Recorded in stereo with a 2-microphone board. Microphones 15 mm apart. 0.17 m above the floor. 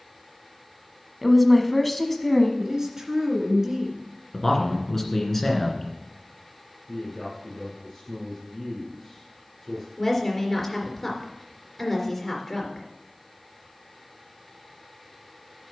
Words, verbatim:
It was my first experience. It is true, indeed. The bottom was clean sand. He adopted Uncle Snow's views. So Wessner may not have the pluck, unless he's half drunk.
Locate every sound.
1.2 s a woman speaking: centre (ahead or behind), 1.0 m; by 2.5 s 15° left (ahead or behind), 1.0 m
2.6 s a woman speaking: 45° right (ahead or behind), 2 m
4.3 s a man speaking: 10° left (ahead or behind), 2.0 m
6.9 s a man speaking: 25° right (ahead or behind), 3 m
10.0 s a woman speaking: 20° left (ahead or behind), 3 m